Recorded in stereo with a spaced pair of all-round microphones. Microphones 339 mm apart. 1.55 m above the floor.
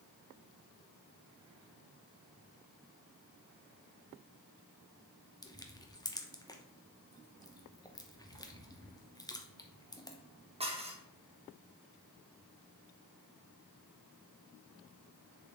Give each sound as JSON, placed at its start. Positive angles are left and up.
{"t": 5.4, "sound": "crushing", "side_deg": 10, "distance_m": 0.8}
{"t": 10.6, "sound": "dishes clattering", "side_deg": -15, "distance_m": 1.3}